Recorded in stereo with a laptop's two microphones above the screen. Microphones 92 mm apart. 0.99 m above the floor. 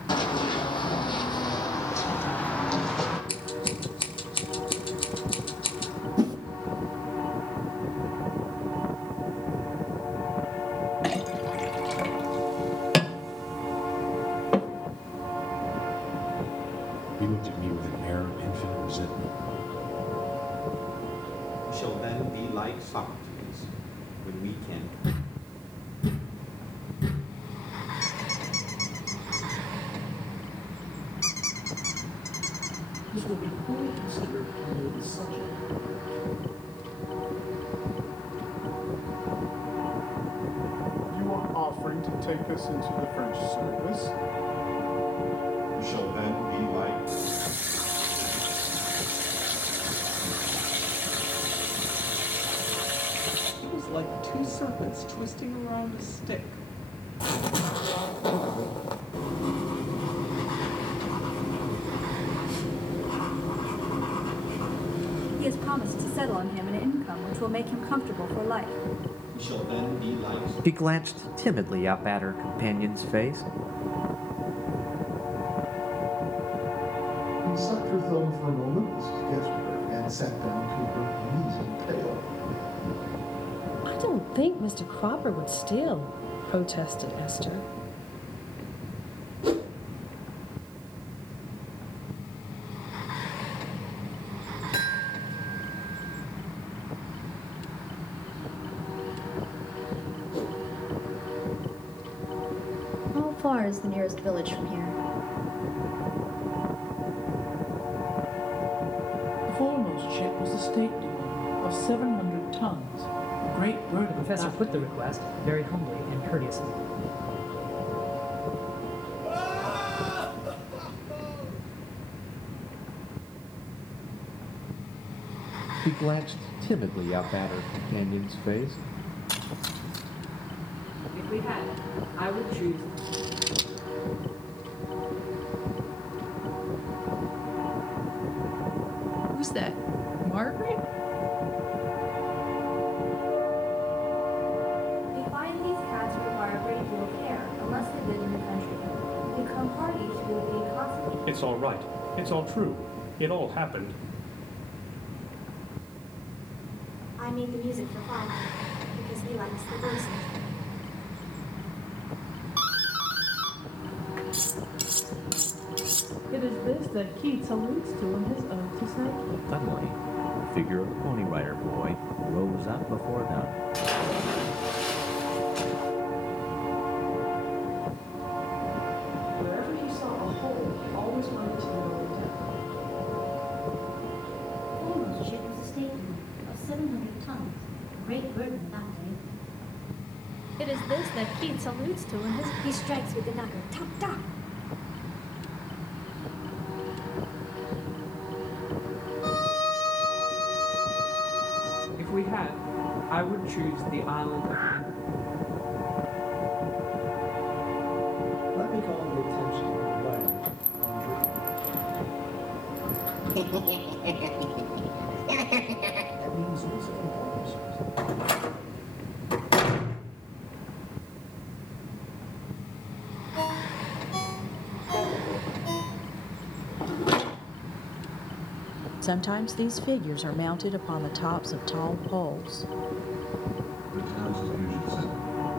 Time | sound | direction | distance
0.1 | running footsteps | 55° left (ahead or behind) | 2.5 m
3.3 | scissors | 70° left (ahead or behind) | 1.1 m
6.2 | a whoosh | 45° right (ahead or behind) | 1.1 m
11.0 | a clink | centre (ahead or behind) | 1.3 m
17.2 | a man speaking | 45° left (ahead or behind) | 2.5 m
21.7 | a man speaking | 40° left (ahead or behind) | 2 m
25.0 | a thud | 55° left (ahead or behind) | 3.5 m
28.0 | a squeak | 30° left (ahead or behind) | 0.5 m
33.1 | a man speaking | 15° left (ahead or behind) | 9 m
41.1 | a man speaking | 55° left (ahead or behind) | 1.7 m
45.8 | a man speaking | 35° right (ahead or behind) | 7 m
47.1 | a running tap | 25° right (ahead or behind) | 3 m
53.6 | a woman speaking | 65° left (ahead or behind) | 2.5 m
57.2 | a zipper | 65° left (ahead or behind) | 2.0 m
59.1 | writing | 65° left (ahead or behind) | 3.5 m
65.4 | a woman speaking | 20° right (ahead or behind) | 2 m
69.3 | a man speaking | 85° right | 9.5 m
70.7 | a man speaking | 25° right (ahead or behind) | 0.8 m
77.4 | a man speaking | 40° right (ahead or behind) | 7.5 m
83.8 | a woman speaking | 60° left (ahead or behind) | 0.9 m
89.4 | a whoosh | 70° right (ahead or behind) | 1.3 m
94.7 | a chime | 70° right (ahead or behind) | 4 m
100.3 | a whoosh | 65° left (ahead or behind) | 2 m
103.1 | a woman speaking | 15° right (ahead or behind) | 1.9 m
109.5 | a woman speaking | 55° left (ahead or behind) | 1.8 m
114.1 | a man speaking | 25° right (ahead or behind) | 0.8 m
119.2 | crying | 5° right (ahead or behind) | 2.5 m
125.8 | a man speaking | 60° left (ahead or behind) | 0.7 m
129.3 | a splash | 40° left (ahead or behind) | 5.5 m
131.1 | a woman speaking | 25° left (ahead or behind) | 9 m
133.0 | scissors | 55° right (ahead or behind) | 0.7 m
139.3 | a woman speaking | 5° left (ahead or behind) | 0.7 m
143.3 | a flute | 60° left (ahead or behind) | 1.4 m
145.1 | a woman speaking | 25° right (ahead or behind) | 7 m
151.3 | a man speaking | 70° right (ahead or behind) | 1.4 m
157.2 | a woman speaking | 5° left (ahead or behind) | 4.5 m
162.6 | a doorbell | 20° right (ahead or behind) | 0.7 m
164.3 | cutlery clinking | 70° right (ahead or behind) | 0.6 m
166.3 | a woman speaking | 30° right (ahead or behind) | 1.0 m
169.5 | a man speaking | 25° right (ahead or behind) | 0.6 m
173.7 | a splash | 5° left (ahead or behind) | 6.5 m
179.4 | a woman speaking | 75° right (ahead or behind) | 8.5 m
184.7 | a woman speaking | 15° right (ahead or behind) | 9 m
190.6 | a woman speaking | 5° left (ahead or behind) | 0.9 m
192.6 | a woman speaking | centre (ahead or behind) | 4 m
199.2 | a violin | 45° left (ahead or behind) | 1.0 m
202.0 | a woman speaking | 25° left (ahead or behind) | 1.1 m
204.5 | breathing | 45° right (ahead or behind) | 0.8 m
208.5 | a man speaking | 25° left (ahead or behind) | 5.5 m
210.1 | a rattle | 65° left (ahead or behind) | 0.8 m
213.3 | laughter | 40° right (ahead or behind) | 2 m
216.2 | a man speaking | 75° left (ahead or behind) | 4 m
218.0 | a door slam | 75° left (ahead or behind) | 3.5 m
223.3 | a ringtone | 80° left | 4 m
224.9 | a drawer | 60° left (ahead or behind) | 1.9 m
229.0 | a woman speaking | 45° left (ahead or behind) | 0.6 m
233.9 | a man speaking | 25° right (ahead or behind) | 5 m